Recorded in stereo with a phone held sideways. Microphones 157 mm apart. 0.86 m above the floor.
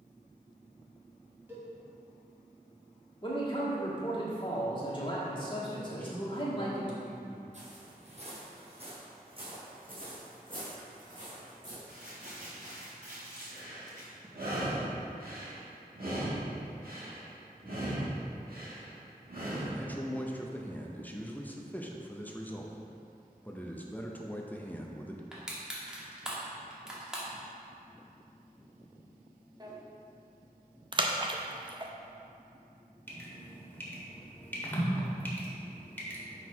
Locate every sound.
1.5 s a cowbell: 15° right (ahead or behind), 1.7 m
3.2 s a man speaking: 30° left (ahead or behind), 1.5 m
5.9 s a man speaking: 10° left (ahead or behind), 0.7 m
7.5 s footsteps: 45° right (ahead or behind), 1.5 m; by 11.8 s 30° right (ahead or behind), 3.5 m
11.9 s crumpling: 55° right (ahead or behind), 1.8 m
13.4 s breathing: 70° right (ahead or behind), 1.9 m
19.6 s a man speaking: 10° left (ahead or behind), 0.6 m
25.3 s crushing: 5° right (ahead or behind), 1.2 m
29.6 s a drawer: 25° right (ahead or behind), 0.8 m
30.9 s a splash: 30° right (ahead or behind), 0.5 m
33.1 s dripping: 15° left (ahead or behind), 1.2 m